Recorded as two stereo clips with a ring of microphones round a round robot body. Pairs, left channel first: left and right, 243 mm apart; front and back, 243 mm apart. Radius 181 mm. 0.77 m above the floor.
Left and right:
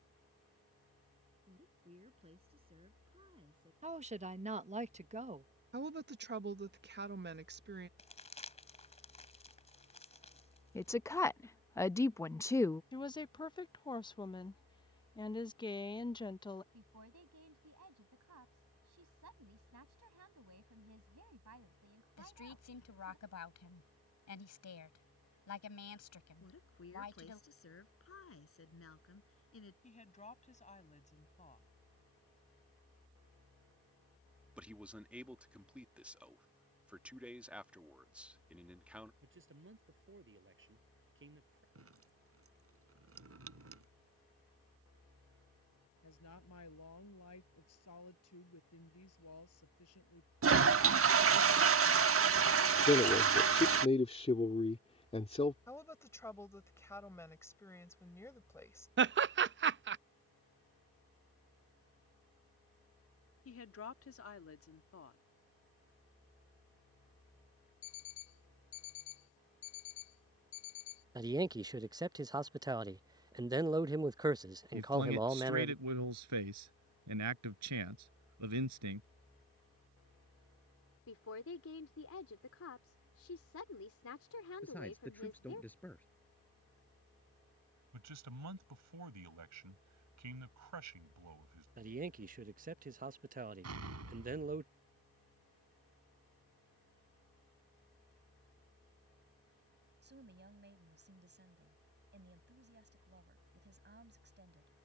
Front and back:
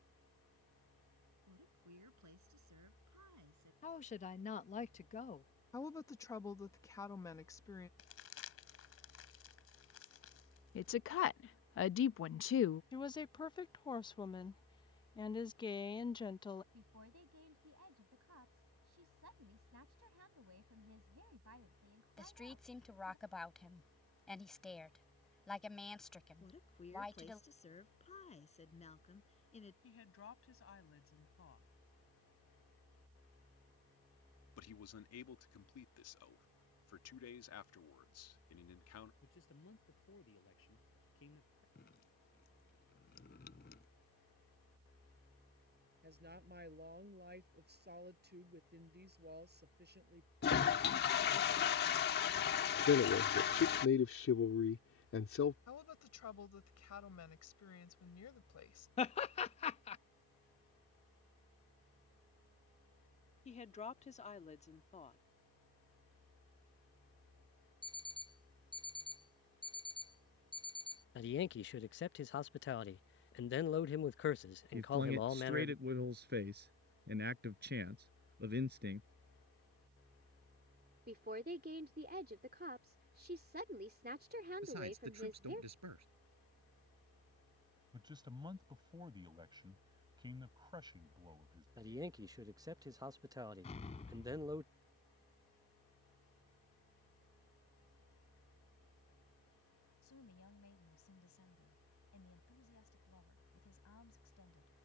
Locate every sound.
1.5 s a woman speaking: 160° right; by 3.7 s 170° right
3.8 s a woman speaking: 45° right
5.7 s a woman speaking: 75° right
8.0 s crumpling: 25° left
10.8 s a woman speaking: 10° left
12.9 s a woman speaking: 45° left
16.7 s a woman speaking: 130° right
22.2 s a woman speaking: 90° left
26.4 s a woman speaking: 65° left
29.8 s a woman speaking: 30° left
34.6 s a man speaking: 5° right
39.2 s a man speaking: 55° right
41.8 s dripping: 65° right
46.0 s a woman speaking: 130° left
50.4 s a toilet flushing: 60° right
52.9 s a man speaking: 25° left
55.7 s a woman speaking: 10° left
59.0 s laughter: 60° right
63.5 s a woman speaking: 65° left
67.8 s an alarm clock: 105° left
71.2 s a man speaking: 20° right
74.7 s a man speaking: 115° right
81.1 s a woman speaking: 130° left
84.6 s a man speaking: 175° left
87.9 s a man speaking: 100° right
91.8 s a man speaking: 115° right
93.6 s an explosion: 75° right
100.0 s a woman speaking: 45° right